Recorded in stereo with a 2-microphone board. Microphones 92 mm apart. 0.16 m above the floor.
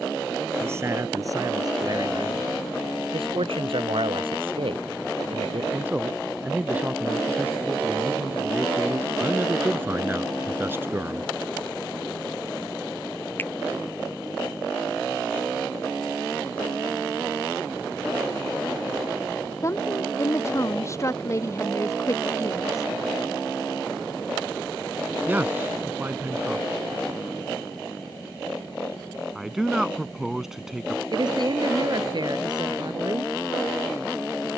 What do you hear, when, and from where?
0.6 s a man speaking: 25° right (ahead or behind); by 2.5 s 55° right (ahead or behind)
3.1 s a man speaking: 75° right (ahead or behind)
5.7 s a man speaking: 20° right (ahead or behind)
9.2 s a man speaking: 25° right (ahead or behind)
13.4 s a finger snap: 25° left (ahead or behind)
19.6 s a woman speaking: 30° left (ahead or behind)
25.3 s a man speaking: 20° right (ahead or behind)
29.4 s a man speaking: 5° right (ahead or behind)
31.1 s a woman speaking: 50° right (ahead or behind)